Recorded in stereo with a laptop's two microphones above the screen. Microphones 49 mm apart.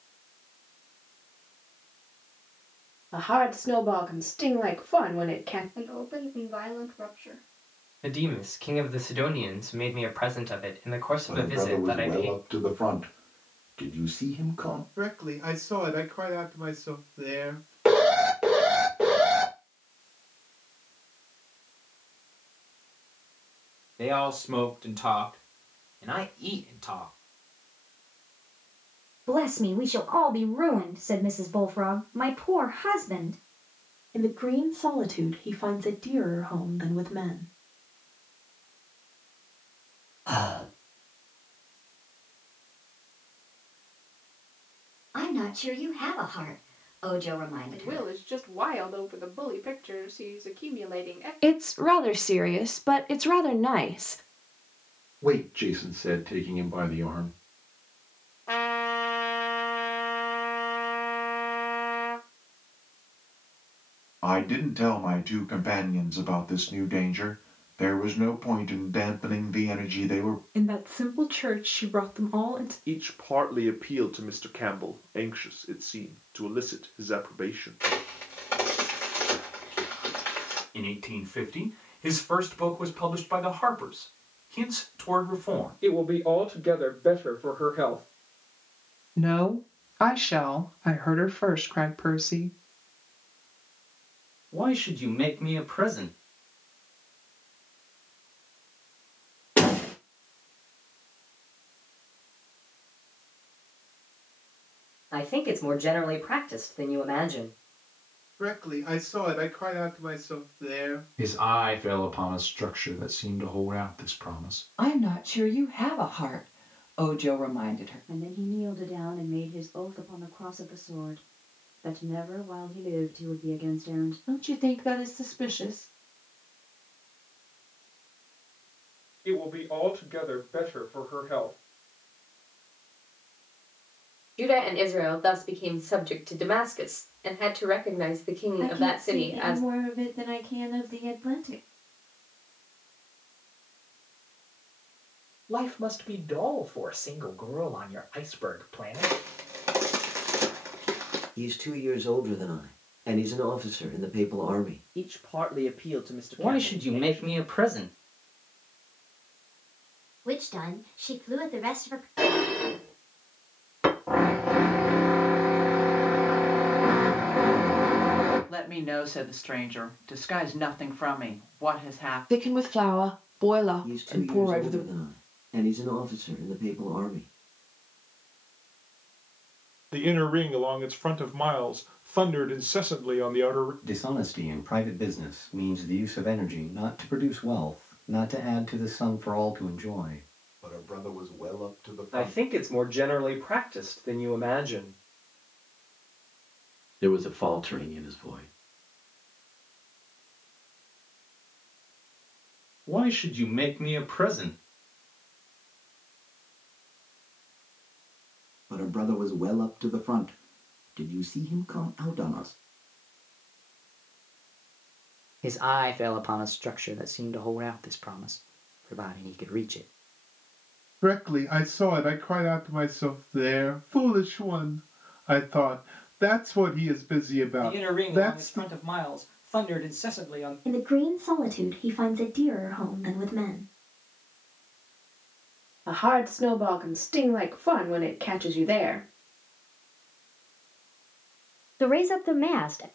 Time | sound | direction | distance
3.1 | a woman speaking | 20° left (ahead or behind) | 1.2 m
5.8 | a woman speaking | 30° right (ahead or behind) | 1.9 m
8.0 | a man speaking | centre (ahead or behind) | 2.5 m
11.3 | a man speaking | 30° right (ahead or behind) | 1.4 m
15.0 | a man speaking | 70° right (ahead or behind) | 0.9 m
17.9 | an alarm | 15° right (ahead or behind) | 0.7 m
24.0 | a man speaking | 10° right (ahead or behind) | 1.2 m
29.3 | a woman speaking | 70° right (ahead or behind) | 0.8 m
34.1 | a woman speaking | 5° left (ahead or behind) | 2.0 m
40.3 | breathing | 40° left (ahead or behind) | 1.6 m
45.1 | a woman speaking | 15° left (ahead or behind) | 1.9 m
47.7 | a woman speaking | 40° right (ahead or behind) | 1.4 m
51.4 | a woman speaking | 10° left (ahead or behind) | 0.7 m
55.2 | a man speaking | 50° right (ahead or behind) | 1.3 m
58.5 | a trumpet | 60° left (ahead or behind) | 0.7 m
64.2 | a man speaking | 65° left (ahead or behind) | 1.4 m
70.5 | a woman speaking | 35° right (ahead or behind) | 0.9 m
72.9 | a man speaking | 40° right (ahead or behind) | 0.7 m
77.8 | a crack | 55° left (ahead or behind) | 1.9 m
80.7 | a man speaking | centre (ahead or behind) | 2.5 m
85.8 | a woman speaking | 15° right (ahead or behind) | 1.7 m
89.2 | a woman speaking | 15° left (ahead or behind) | 0.8 m
94.5 | a man speaking | centre (ahead or behind) | 1.3 m
99.6 | a door slam | 30° left (ahead or behind) | 1.3 m
105.1 | a man speaking | 60° left (ahead or behind) | 1.7 m
108.4 | a man speaking | 10° right (ahead or behind) | 2 m
111.2 | a man speaking | 60° right (ahead or behind) | 1.9 m
114.8 | a woman speaking | 70° left (ahead or behind) | 1.4 m
118.1 | a woman speaking | 50° right (ahead or behind) | 1.1 m
124.3 | a woman speaking | 35° left (ahead or behind) | 1.4 m
129.2 | a woman speaking | 55° left (ahead or behind) | 2 m
134.4 | a woman speaking | centre (ahead or behind) | 2 m
138.6 | a woman speaking | 60° right (ahead or behind) | 2.0 m
145.5 | a man speaking | 30° left (ahead or behind) | 1.8 m
148.9 | a crack | 85° right | 0.9 m
151.4 | a man speaking | 55° right (ahead or behind) | 0.9 m
154.9 | a man speaking | centre (ahead or behind) | 0.5 m
156.4 | a man speaking | 15° right (ahead or behind) | 1.0 m
160.2 | a woman speaking | 40° right (ahead or behind) | 2.0 m
162.2 | dishes clattering | 5° right (ahead or behind) | 2.5 m
164.1 | a drill | 15° right (ahead or behind) | 1.3 m
168.5 | a woman speaking | 25° left (ahead or behind) | 1.0 m
172.3 | a woman speaking | 15° right (ahead or behind) | 0.6 m
173.8 | a man speaking | 80° right | 1.1 m
179.9 | a man speaking | 30° right (ahead or behind) | 0.6 m
183.8 | a man speaking | 70° left (ahead or behind) | 1.3 m
190.6 | a man speaking | 25° left (ahead or behind) | 1.9 m
192.1 | a man speaking | 30° right (ahead or behind) | 1.5 m
197.0 | a man speaking | centre (ahead or behind) | 0.8 m
202.9 | a man speaking | 35° left (ahead or behind) | 1.2 m
208.7 | a man speaking | 65° right (ahead or behind) | 1.2 m
215.4 | a man speaking | 60° right (ahead or behind) | 0.6 m
221.0 | a man speaking | 40° right (ahead or behind) | 0.7 m
227.6 | a man speaking | 60° left (ahead or behind) | 1.0 m
230.7 | a woman speaking | 60° right (ahead or behind) | 1.7 m
235.9 | a woman speaking | 45° right (ahead or behind) | 1.1 m
241.8 | a woman speaking | 45° left (ahead or behind) | 0.6 m